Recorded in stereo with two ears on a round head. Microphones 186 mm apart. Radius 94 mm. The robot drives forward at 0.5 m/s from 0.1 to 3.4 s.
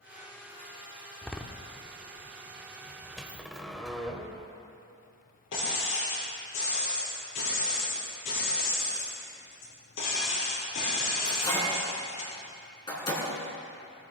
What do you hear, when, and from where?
1.2 s a door slam: 5° left (ahead or behind), 0.7 m; by 4.5 s centre (ahead or behind), 1.5 m
5.5 s breaking glass: 60° left (ahead or behind), 5 m
11.3 s a microwave: 20° left (ahead or behind), 4.5 m